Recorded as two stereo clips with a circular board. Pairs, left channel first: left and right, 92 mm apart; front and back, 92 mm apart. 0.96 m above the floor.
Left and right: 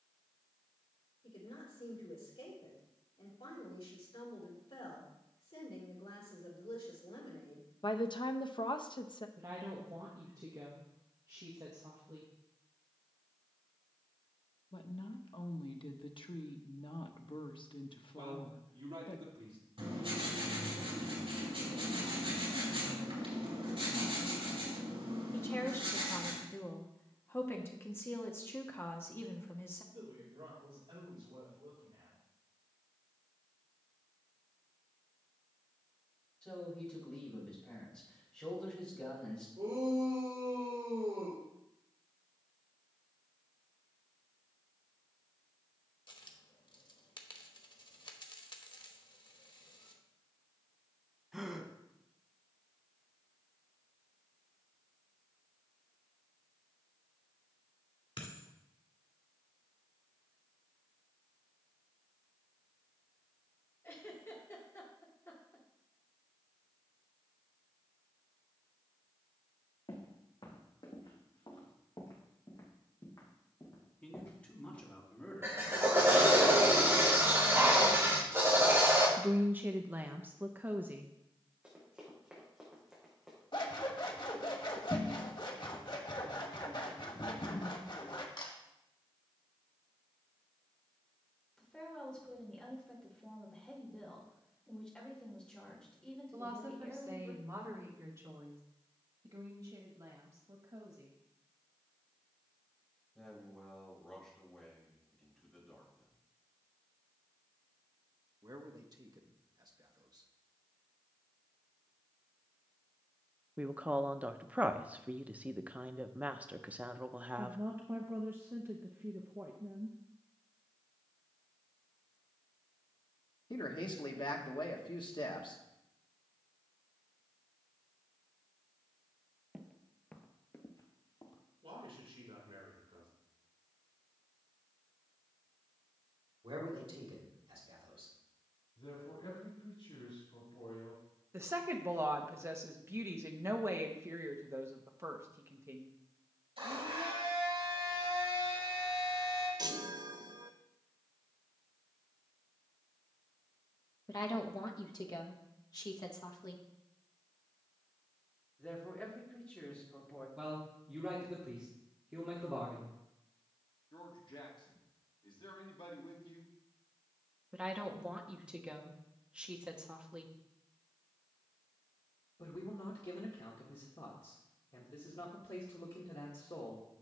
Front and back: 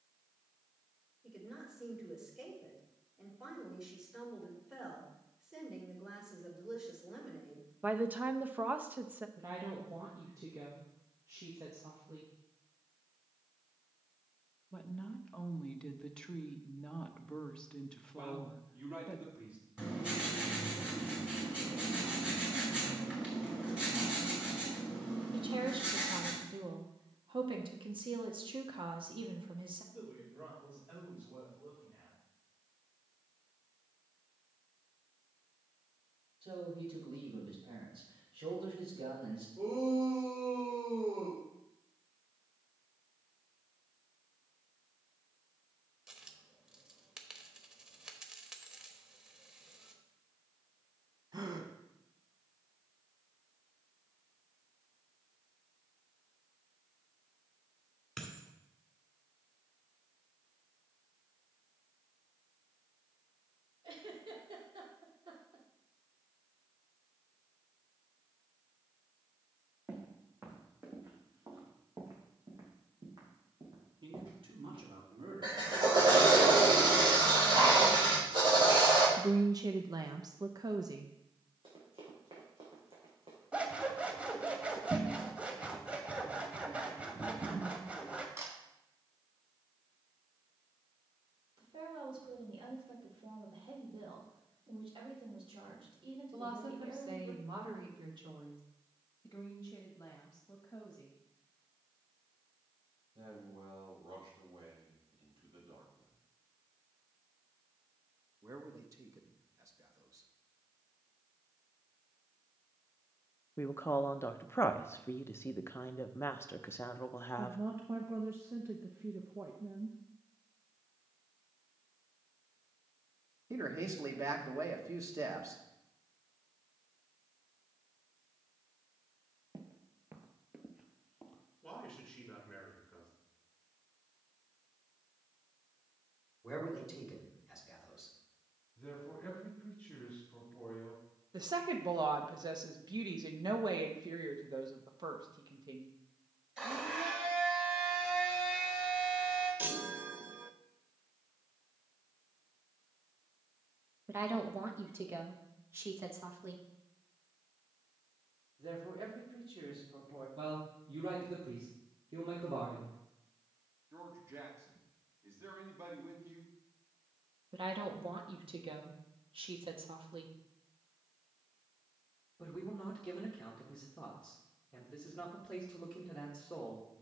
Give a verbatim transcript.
He could not seem to escape it, and finally she stumbled and fell, sending the glasses of delicious lemonade. By the time the frost had set, "But I don't want you to go," she said softly. But not only did the tree not burst into Well, flower, you write to but the priest. He cherished the promised duel, hoping to conceal its true cause even from his sen- The way front was always worth looking at. So he took leave of his parents, shouldered his gun, and Ooh! He knew too much about murder. green shaded lamps look cozy. Farewell was put in the unexpected form of a heavy bill, in which everything was charged, even to the very Philosophers air we say breathe. moderate your joys. The green shaded lamps look cozy. Samuel rushed away into the darkness. Where were they taken? Asked Athos. We will call on Doctor Price for you to see the kind of master Cassandra will have. Have not my brothers scented the feet of white men? Peter hastily backed away a few steps. Why should she not marry her cousin? Where were they taken? Asked Athos. Therefore every creature is corporeal. The second Ballade possesses beauties in no way inferior to those of the first, he continued. But I don't want you to go, she said softly. Therefore every creature is corporeal. Well, you write to the priest. He'll make the bargain. George Jackson, is there anybody with you? But I don't want you to go, she said softly. But we will not give an account of his thoughts, and this is not the place to look into that soul.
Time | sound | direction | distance
1.2 | a woman speaking | 95° left | 3 m
7.8 | a woman speaking | 110° left | 0.6 m
9.4 | a woman speaking | 130° right | 1.4 m
14.7 | a woman speaking | 80° left | 0.9 m
18.2 | a man speaking | 110° right | 2.5 m
19.8 | writing | 100° right | 5.5 m
25.3 | a woman speaking | 155° left | 1.1 m
29.9 | a man speaking | 115° right | 4 m
36.4 | a man speaking | 170° left | 5 m
39.6 | a shout | 125° right | 3.5 m
46.1 | a dropped coin | 95° left | 1.0 m
51.3 | a gasp | 175° right | 1.2 m
58.2 | a dropped coin | 85° left | 2.0 m
63.8 | a giggle | 150° left | 1.7 m
69.9 | footsteps | 105° left | 3.5 m
74.0 | a man speaking | 165° left | 2 m
75.4 | a drill | 155° right | 4 m
79.2 | a woman speaking | 155° right | 0.6 m
81.6 | running footsteps | 165° right | 4.5 m
83.5 | scissors | 105° left | 1.3 m
88.4 | a camera shutter | 125° left | 2.0 m
91.6 | a woman speaking | 170° left | 3 m
96.3 | a woman speaking | 145° right | 2.5 m
99.2 | a woman speaking | 55° right | 1.2 m
103.2 | a man speaking | 170° left | 4 m
108.4 | a man speaking | 130° right | 1.3 m
113.6 | a woman speaking | 30° right | 0.5 m
117.4 | a woman speaking | 140° right | 0.8 m
123.5 | a man speaking | 125° left | 1.4 m
129.5 | footsteps | 170° right | 1.2 m
131.6 | a man speaking | 85° right | 3.5 m
136.4 | a man speaking | 95° right | 2.5 m
138.8 | a man speaking | 80° left | 3 m
141.3 | a woman speaking | 145° right | 1.0 m
146.6 | a blender | 100° right | 5.5 m
149.6 | a chime | 115° right | 0.6 m
154.1 | a woman speaking | 125° left | 1.2 m
158.6 | a man speaking | 165° left | 2.5 m
160.4 | a man speaking | 170° right | 1.9 m
163.9 | a man speaking | 120° left | 1.8 m
167.5 | a woman speaking | 170° right | 1.2 m
172.4 | a man speaking | 80° left | 1.4 m